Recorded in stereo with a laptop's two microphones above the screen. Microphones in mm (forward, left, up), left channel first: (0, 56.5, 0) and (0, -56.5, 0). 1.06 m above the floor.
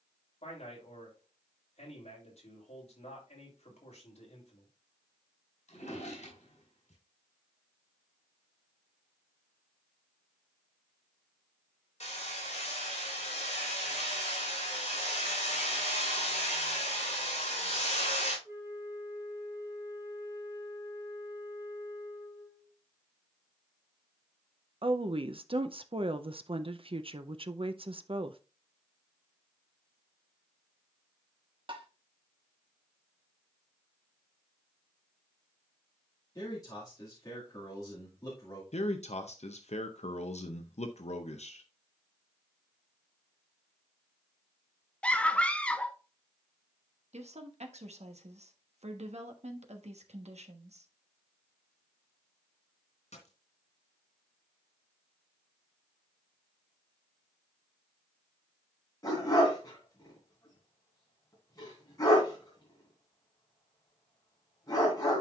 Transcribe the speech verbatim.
Finite or any magnitude holds not any proportion to infinite. Oh, Louise, don't spoil the splendid future which awaits us both. Harry tossed his fair curls and looked roguish. Harry tossed his fair curls and looked roguish. Give some exercises for development of these conditions.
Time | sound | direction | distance
0.4 | a man speaking | 65° left (ahead or behind) | 3 m
5.7 | a drawer | 80° left | 4 m
12.0 | hammering | 65° left (ahead or behind) | 4 m
18.4 | a flute | 20° right (ahead or behind) | 1.3 m
24.8 | a woman speaking | 50° right (ahead or behind) | 0.6 m
31.7 | tapping | 45° right (ahead or behind) | 1.1 m
36.4 | a man speaking | 35° left (ahead or behind) | 2 m
38.7 | a man speaking | 65° left (ahead or behind) | 0.6 m
45.0 | a scream | 10° left (ahead or behind) | 0.8 m
47.1 | a woman speaking | 65° right (ahead or behind) | 1.2 m
53.1 | a dropped coin | 75° left (ahead or behind) | 2.5 m
59.0 | a dog barking | 30° left (ahead or behind) | 3 m